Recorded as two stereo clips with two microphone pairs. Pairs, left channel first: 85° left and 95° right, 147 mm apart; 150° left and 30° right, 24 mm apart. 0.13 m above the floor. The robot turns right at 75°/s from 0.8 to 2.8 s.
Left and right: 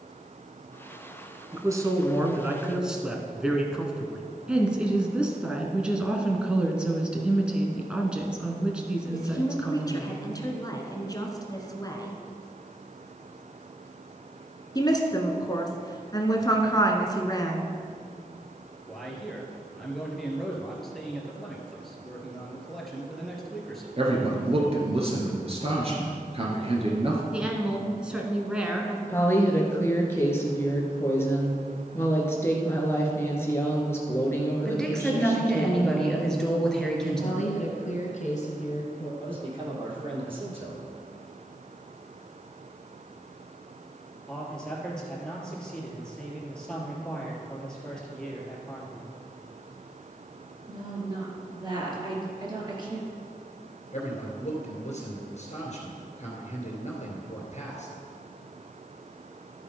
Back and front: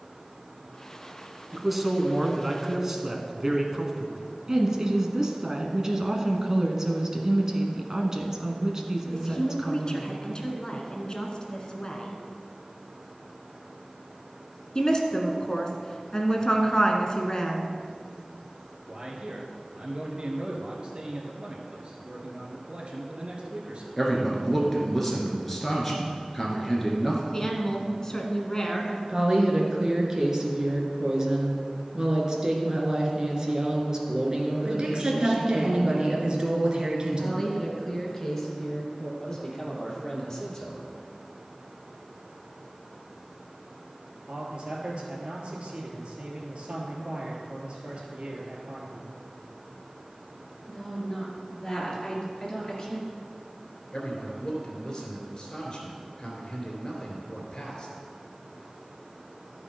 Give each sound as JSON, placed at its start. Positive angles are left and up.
{"t": 1.5, "sound": "a man speaking", "azimuth_deg": -115, "distance_m": 1.2}
{"t": 4.5, "sound": "a woman speaking", "azimuth_deg": -20, "distance_m": 1.2}
{"t": 9.1, "sound": "a woman speaking", "azimuth_deg": 125, "distance_m": 1.3}
{"t": 14.8, "sound": "a woman speaking", "azimuth_deg": 120, "distance_m": 1.2}
{"t": 18.9, "sound": "a man speaking", "azimuth_deg": -5, "distance_m": 2.0}
{"t": 24.0, "sound": "a man speaking", "azimuth_deg": -125, "distance_m": 1.9}
{"t": 27.3, "sound": "a woman speaking", "azimuth_deg": -170, "distance_m": 1.4}
{"t": 29.1, "sound": "a woman speaking", "azimuth_deg": 20, "distance_m": 1.9}
{"t": 34.6, "sound": "a woman speaking", "azimuth_deg": 0, "distance_m": 2.0}
{"t": 37.2, "sound": "a woman speaking", "azimuth_deg": 75, "distance_m": 2.5}
{"t": 39.2, "sound": "a man speaking", "azimuth_deg": -145, "distance_m": 3.5}
{"t": 44.3, "sound": "a man speaking", "azimuth_deg": 0, "distance_m": 3.0}
{"t": 50.7, "sound": "a woman speaking", "azimuth_deg": -150, "distance_m": 3.0}
{"t": 53.9, "sound": "a man speaking", "azimuth_deg": 95, "distance_m": 3.0}